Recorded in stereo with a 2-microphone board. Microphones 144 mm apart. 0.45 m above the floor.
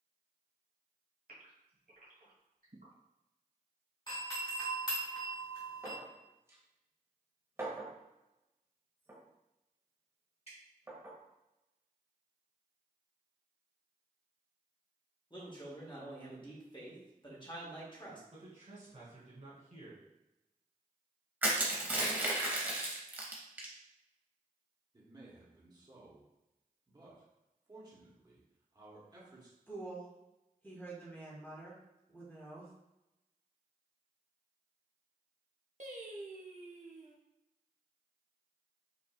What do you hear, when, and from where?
1.3 s a gasp: 75° right (ahead or behind), 1.6 m
4.1 s a doorbell: 30° left (ahead or behind), 2 m
5.8 s a clink: 20° right (ahead or behind), 0.9 m
10.5 s dripping: 40° left (ahead or behind), 1.9 m
15.3 s a man speaking: 30° left (ahead or behind), 1.0 m
18.3 s a man speaking: 55° right (ahead or behind), 1.8 m
21.4 s crushing: 10° right (ahead or behind), 0.9 m
24.9 s a man speaking: 25° right (ahead or behind), 1.1 m
29.7 s a woman speaking: 15° left (ahead or behind), 1.3 m
35.8 s singing: 55° right (ahead or behind), 0.7 m